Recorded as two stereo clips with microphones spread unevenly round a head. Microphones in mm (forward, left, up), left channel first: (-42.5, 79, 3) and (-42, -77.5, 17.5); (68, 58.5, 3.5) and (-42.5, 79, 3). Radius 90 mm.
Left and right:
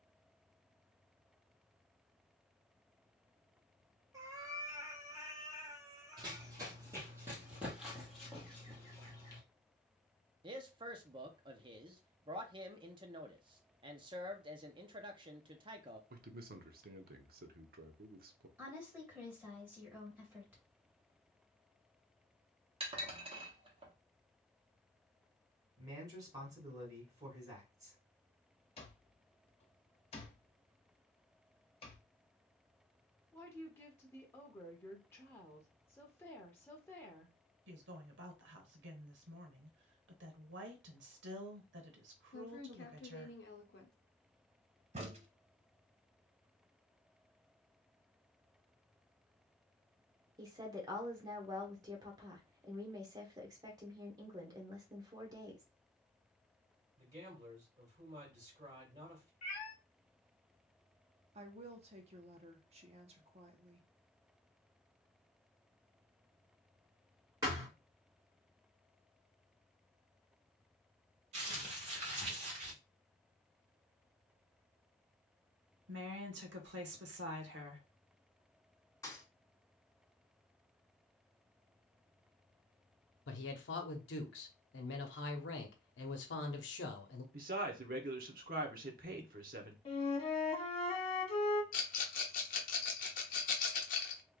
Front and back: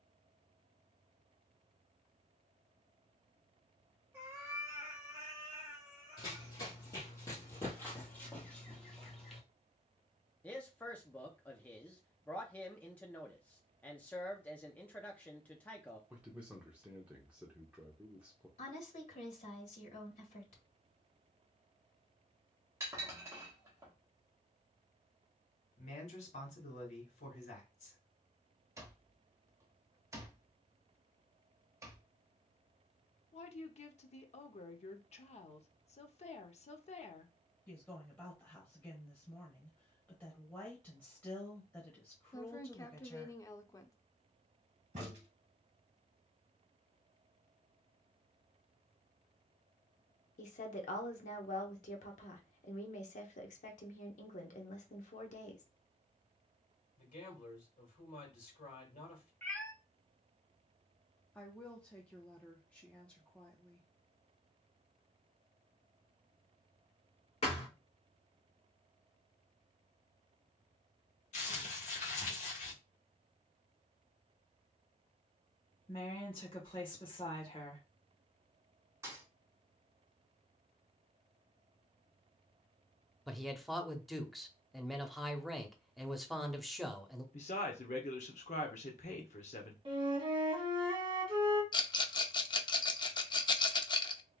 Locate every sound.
4.1 s a cat meowing: 130° right, 1.2 m
6.2 s running footsteps: 45° right, 2 m; by 9.4 s 75° left, 1.7 m
10.4 s a man speaking: 80° right, 0.6 m
16.1 s a man speaking: 110° right, 0.8 m
18.6 s a woman speaking: 10° right, 2 m
22.8 s dishes clattering: 125° right, 1.1 m
25.8 s a man speaking: 15° right, 2 m
28.8 s an alarm clock: 125° left, 1.1 m
33.3 s a woman speaking: 10° left, 0.8 m
37.7 s a woman speaking: 90° right, 1.0 m
42.3 s a woman speaking: 50° left, 0.8 m
44.9 s a crack: 135° right, 1.3 m
50.4 s a woman speaking: 20° right, 1.0 m
57.0 s a man speaking: 20° right, 2 m
59.4 s a cat meowing: 60° left, 1.0 m
61.4 s a woman speaking: 90° right, 0.7 m
67.4 s a thud: 25° right, 2.5 m
71.3 s crumpling: 40° right, 1.2 m
75.9 s a woman speaking: 75° right, 1.2 m
79.0 s a thud: 150° left, 1.3 m
83.3 s a man speaking: 80° left, 0.9 m
87.3 s a man speaking: 50° right, 0.8 m
89.8 s a flute: 140° left, 1.2 m
91.7 s a rattle: 40° left, 0.6 m